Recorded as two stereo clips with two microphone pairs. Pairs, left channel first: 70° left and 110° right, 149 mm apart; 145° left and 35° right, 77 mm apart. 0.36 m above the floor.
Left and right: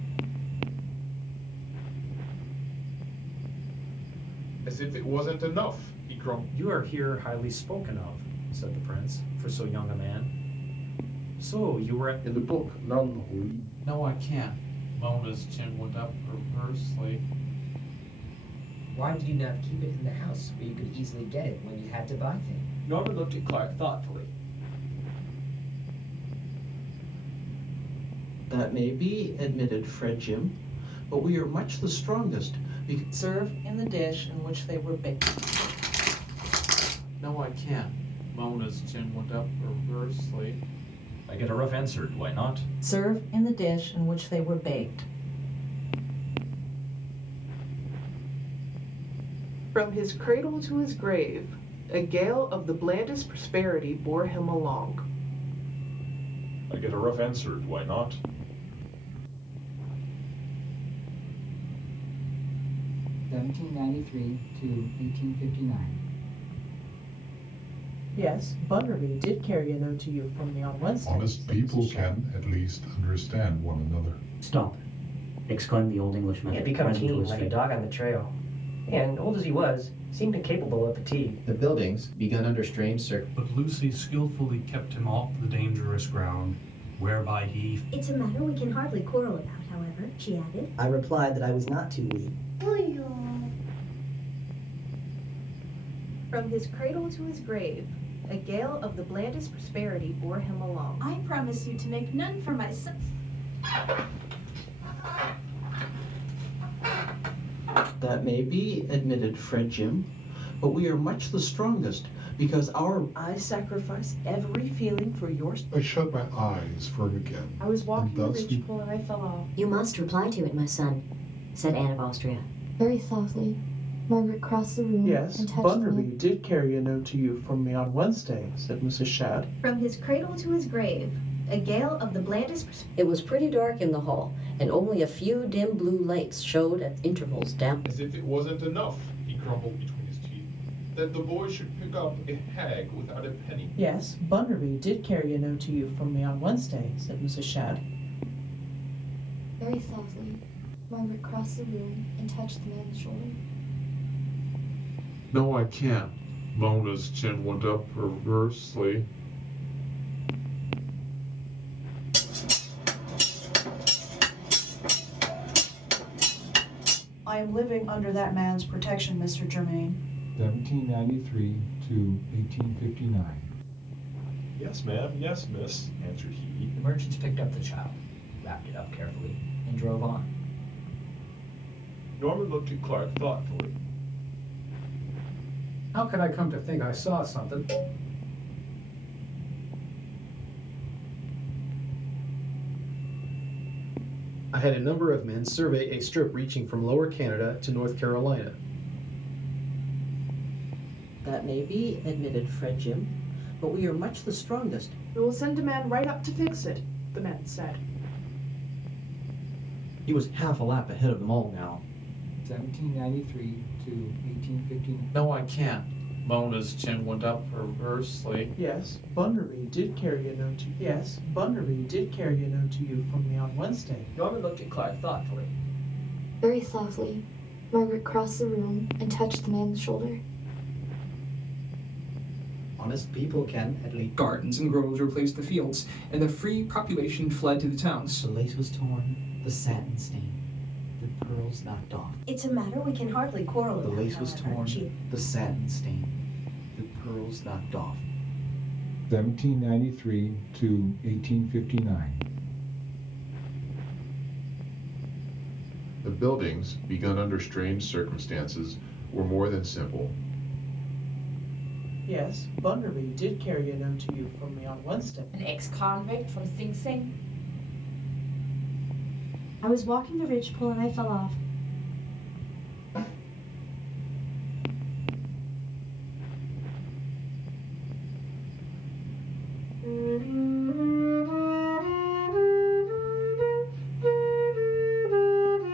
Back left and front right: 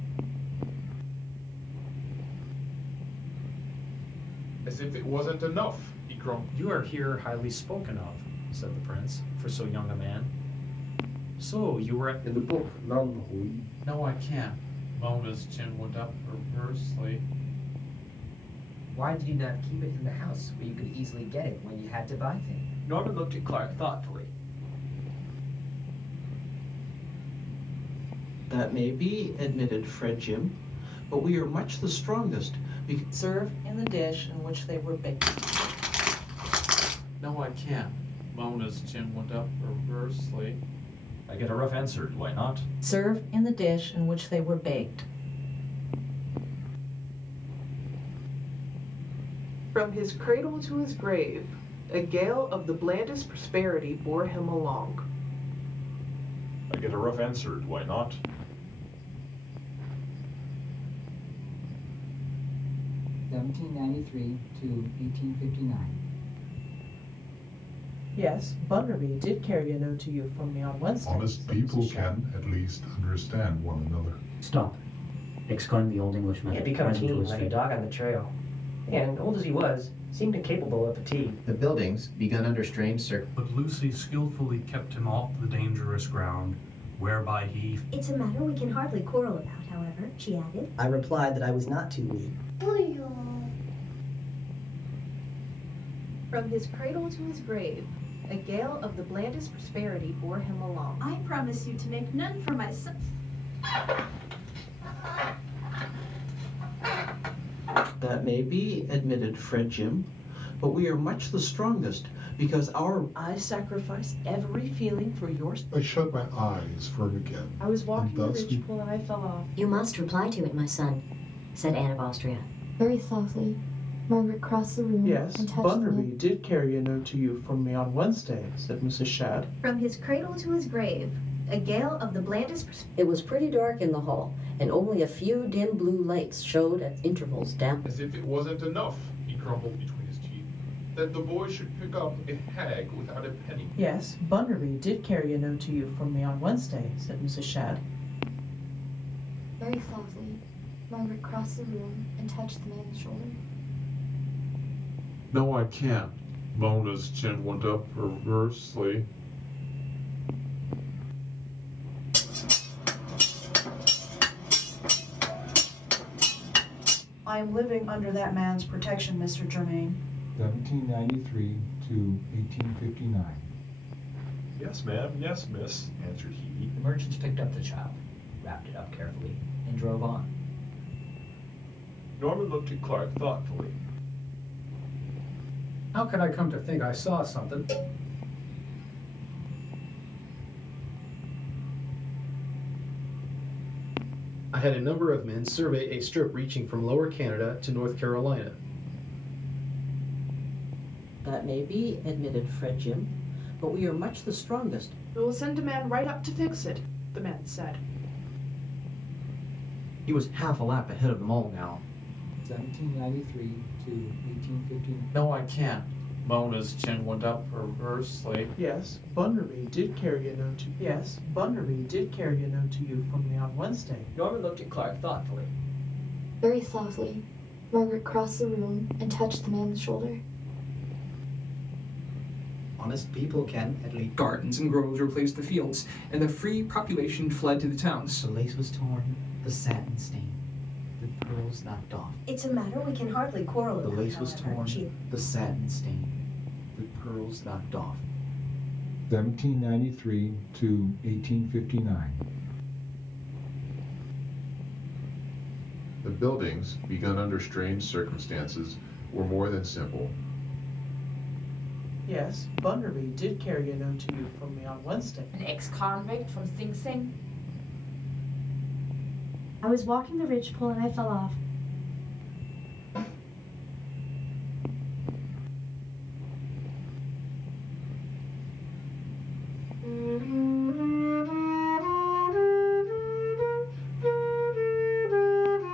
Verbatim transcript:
As if it wasn't enough, he grumbled. "You are here highly spoken of," said the prince, "for so young a man. So, you were at... In the book, Lan Hui. No, I can't. Mona's chin went up perversely. Why did you not keep it in the house where you could easily get it when you had to buy things? Norman looked at Clark thoughtfully. That may be, admitted Fred Jim, but we are much the strongest. We can serve in the dish in which they were baked. No, I can't. Mona's chin went up perversely. I get a rough answer, do I not? Serve in the dish in which they were baked. From his cradle to his grave, a gale of the blandest prosperity bore him along. I get a rough answer, do I not? seventeen ninety-three to eighteen fifty-nine. Yes, Bunderby did carry a note to you from me on Wednesday. Honest people can, at least, understand one another. Stop, exclaimed the old Englishman. He had become keen, like a dog on the trail. And, old as he was, seemed incapable of fatigue. The buildings, begun under strange circumstances. But Lucy skillfully kept him off the dangerous ground, whereby he... It's a matter we can hardly quarrel about, however, she added. I replied that I was not too weak. From his cradle to his grave, a gale of the blandest prosperity bore him along. I promise you to make none for myself. That may be, admitted Fred Jim, but we are much the strongest because our... I sacrifice every feeling for yours. I shut my eyes for it again. I was walking the ridgepole and I fell off. You must reply to it, my son, said Anne of Austria. Very softly, Margaret crossed the room. Yes, and touched Bunderby me. Did carry a note to you from me on Wednesday, said Missus Shadd. From his cradle to his grave, a gale of the blandest... It was pretty dark in the hall, and only a few dim blue lights showed at intervals damp. As if it wasn't enough, he grumbled between his teeth, that the boy should pick up a hag without a penny. Yes, Bunderby did carry a note to you from me on Wednesday, said Missus Shadd. Very softly, Margaret crossed the room and touched the man's shoulder. No, I can't. Mona's chin went up perversely. I am living under that man's protection, Mister Germain. seventeen ninety-three to eighteen fifty-nine. Yes, ma'am, yes, miss, answered he. The merchants picked up the child, wrapped it up carefully, and drove on. Norman looked at Clark thoughtfully. How can I come to think I saw something? I had a number of men survey a strip reaching from Lower Canada to North Carolina. That may be, admitted Fred Jim, but we are much the strongest. We will send a man right up to fix it, the man said. He was half a lap ahead of them all now. seventeen ninety-three to eighteen fifty-nine. No, I can't. Mona's chin went up perversely. Yes, Bunderby did carry a note to you. Yes, Bunderby did carry a note to you from me on Wednesday. Norman looked at Clark thoughtfully. Very softly, Margaret crossed the room and touched the man's shoulder. Honest people can, at least. Gardens and groves replaced the fields, and the free population fled to the towns. The lace was torn, the satin stained, the pearls knocked off. It's a matter we can hardly quarrel about. The lace was torn, she... the satin stained, the pearls knocked off. seventeen ninety-three to eighteen fifty-nine. The buildings, begun under strange circumstances, were more than simple. Yes, Bunderby did carry a note to you from me on Wednesday. An ex-convict from Sing Sing? I was walking the ridgepole and I fell off.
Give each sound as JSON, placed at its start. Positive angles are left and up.
{"t": 4.7, "sound": "a man speaking", "azimuth_deg": 120, "distance_m": 1.0}
{"t": 6.5, "sound": "a man speaking", "azimuth_deg": -145, "distance_m": 0.8}
{"t": 12.2, "sound": "a man speaking", "azimuth_deg": 165, "distance_m": 1.0}
{"t": 13.8, "sound": "a man speaking", "azimuth_deg": 85, "distance_m": 1.7}
{"t": 18.9, "sound": "a man speaking", "azimuth_deg": 90, "distance_m": 1.8}
{"t": 22.9, "sound": "a man speaking", "azimuth_deg": -150, "distance_m": 1.7}
{"t": 28.5, "sound": "a woman speaking", "azimuth_deg": -130, "distance_m": 1.6}
{"t": 33.1, "sound": "a woman speaking", "azimuth_deg": -175, "distance_m": 1.2}
{"t": 35.2, "sound": "tearing paper", "azimuth_deg": -115, "distance_m": 0.8}
{"t": 37.2, "sound": "a man speaking", "azimuth_deg": 60, "distance_m": 0.9}
{"t": 41.3, "sound": "a man speaking", "azimuth_deg": 155, "distance_m": 1.6}
{"t": 42.8, "sound": "a woman speaking", "azimuth_deg": 85, "distance_m": 0.8}
{"t": 49.8, "sound": "a woman speaking", "azimuth_deg": -55, "distance_m": 0.8}
{"t": 56.7, "sound": "a man speaking", "azimuth_deg": -165, "distance_m": 1.4}
{"t": 63.3, "sound": "a man speaking", "azimuth_deg": 180, "distance_m": 1.9}
{"t": 68.2, "sound": "a woman speaking", "azimuth_deg": -75, "distance_m": 1.2}
{"t": 71.0, "sound": "a man speaking", "azimuth_deg": -165, "distance_m": 2.0}
{"t": 74.4, "sound": "a man speaking", "azimuth_deg": -60, "distance_m": 1.3}
{"t": 76.5, "sound": "a man speaking", "azimuth_deg": 125, "distance_m": 1.4}
{"t": 81.5, "sound": "a man speaking", "azimuth_deg": -130, "distance_m": 1.9}
{"t": 83.3, "sound": "a man speaking", "azimuth_deg": -160, "distance_m": 2.0}
{"t": 87.9, "sound": "a woman speaking", "azimuth_deg": 70, "distance_m": 1.6}
{"t": 90.8, "sound": "a man speaking", "azimuth_deg": -125, "distance_m": 0.8}
{"t": 92.6, "sound": "a child speaking", "azimuth_deg": 180, "distance_m": 1.0}
{"t": 96.3, "sound": "a woman speaking", "azimuth_deg": -40, "distance_m": 0.9}
{"t": 101.0, "sound": "a woman speaking", "azimuth_deg": -170, "distance_m": 2.0}
{"t": 103.0, "sound": "a squeak", "azimuth_deg": -140, "distance_m": 1.6}
{"t": 108.0, "sound": "a woman speaking", "azimuth_deg": 115, "distance_m": 1.0}
{"t": 113.2, "sound": "a woman speaking", "azimuth_deg": 25, "distance_m": 1.1}
{"t": 115.7, "sound": "a man speaking", "azimuth_deg": 145, "distance_m": 0.9}
{"t": 117.6, "sound": "a woman speaking", "azimuth_deg": -170, "distance_m": 0.9}
{"t": 119.6, "sound": "a woman speaking", "azimuth_deg": -110, "distance_m": 0.8}
{"t": 122.8, "sound": "a woman speaking", "azimuth_deg": -80, "distance_m": 1.2}
{"t": 125.0, "sound": "a woman speaking", "azimuth_deg": -175, "distance_m": 1.0}
{"t": 129.6, "sound": "a woman speaking", "azimuth_deg": 0, "distance_m": 1.4}
{"t": 133.0, "sound": "a woman speaking", "azimuth_deg": -25, "distance_m": 0.9}
{"t": 137.8, "sound": "a man speaking", "azimuth_deg": -115, "distance_m": 1.9}
{"t": 143.8, "sound": "a woman speaking", "azimuth_deg": -135, "distance_m": 1.9}
{"t": 149.6, "sound": "a woman speaking", "azimuth_deg": -105, "distance_m": 1.2}
{"t": 155.3, "sound": "a man speaking", "azimuth_deg": 0, "distance_m": 1.2}
{"t": 162.1, "sound": "scissors", "azimuth_deg": -155, "distance_m": 1.2}
{"t": 167.3, "sound": "a woman speaking", "azimuth_deg": 85, "distance_m": 1.6}
{"t": 170.4, "sound": "a man speaking", "azimuth_deg": 180, "distance_m": 1.9}
{"t": 174.6, "sound": "a man speaking", "azimuth_deg": -105, "distance_m": 1.8}
{"t": 176.8, "sound": "a man speaking", "azimuth_deg": 15, "distance_m": 1.2}
{"t": 182.2, "sound": "a man speaking", "azimuth_deg": -115, "distance_m": 1.7}
{"t": 185.9, "sound": "a man speaking", "azimuth_deg": -155, "distance_m": 1.0}
{"t": 187.7, "sound": "a cowbell", "azimuth_deg": 170, "distance_m": 1.0}
{"t": 194.5, "sound": "a man speaking", "azimuth_deg": -70, "distance_m": 0.8}
{"t": 201.2, "sound": "a woman speaking", "azimuth_deg": -75, "distance_m": 1.5}
{"t": 205.2, "sound": "a woman speaking", "azimuth_deg": -95, "distance_m": 0.8}
{"t": 210.1, "sound": "a man speaking", "azimuth_deg": -110, "distance_m": 2.0}
{"t": 212.4, "sound": "a man speaking", "azimuth_deg": 140, "distance_m": 1.0}
{"t": 215.1, "sound": "a man speaking", "azimuth_deg": 100, "distance_m": 1.4}
{"t": 218.6, "sound": "a woman speaking", "azimuth_deg": 70, "distance_m": 0.9}
{"t": 220.8, "sound": "a woman speaking", "azimuth_deg": 155, "distance_m": 1.4}
{"t": 224.1, "sound": "a man speaking", "azimuth_deg": 125, "distance_m": 1.1}
{"t": 226.4, "sound": "a woman speaking", "azimuth_deg": -10, "distance_m": 0.9}
{"t": 232.8, "sound": "a man speaking", "azimuth_deg": 40, "distance_m": 1.0}
{"t": 234.2, "sound": "a man speaking", "azimuth_deg": -175, "distance_m": 2.0}
{"t": 238.2, "sound": "a man speaking", "azimuth_deg": -150, "distance_m": 1.9}
{"t": 242.3, "sound": "a woman speaking", "azimuth_deg": -160, "distance_m": 1.9}
{"t": 243.8, "sound": "a man speaking", "azimuth_deg": 145, "distance_m": 0.9}
{"t": 249.1, "sound": "a man speaking", "azimuth_deg": 165, "distance_m": 0.9}
{"t": 256.0, "sound": "a man speaking", "azimuth_deg": 155, "distance_m": 1.0}
{"t": 262.1, "sound": "a woman speaking", "azimuth_deg": -130, "distance_m": 1.3}
{"t": 265.3, "sound": "a woman speaking", "azimuth_deg": -100, "distance_m": 1.6}
{"t": 269.6, "sound": "a woman speaking", "azimuth_deg": 20, "distance_m": 1.5}
{"t": 272.9, "sound": "a snare drum", "azimuth_deg": 120, "distance_m": 1.4}
{"t": 279.8, "sound": "a flute", "azimuth_deg": -125, "distance_m": 1.1}